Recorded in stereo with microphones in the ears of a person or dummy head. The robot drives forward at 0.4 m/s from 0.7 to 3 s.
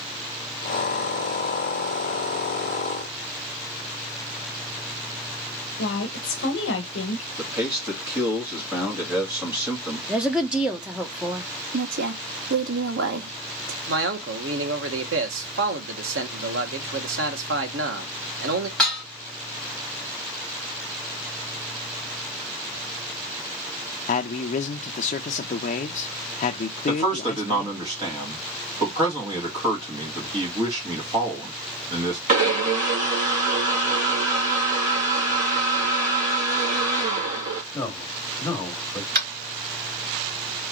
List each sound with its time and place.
5.8 s a woman speaking: 65° left (ahead or behind), 1.2 m
7.4 s a man speaking: 10° right (ahead or behind), 1.7 m
10.1 s a woman speaking: 5° right (ahead or behind), 0.7 m
11.7 s a woman speaking: 60° right (ahead or behind), 1.7 m
13.9 s a man speaking: 60° right (ahead or behind), 0.9 m
18.8 s dishes clattering: centre (ahead or behind), 2.5 m
24.1 s a man speaking: 40° left (ahead or behind), 0.6 m
26.9 s a man speaking: 25° right (ahead or behind), 2.5 m
32.3 s a blender: 40° right (ahead or behind), 2 m
37.7 s a man speaking: 15° left (ahead or behind), 1.6 m
39.1 s tapping: 50° right (ahead or behind), 3 m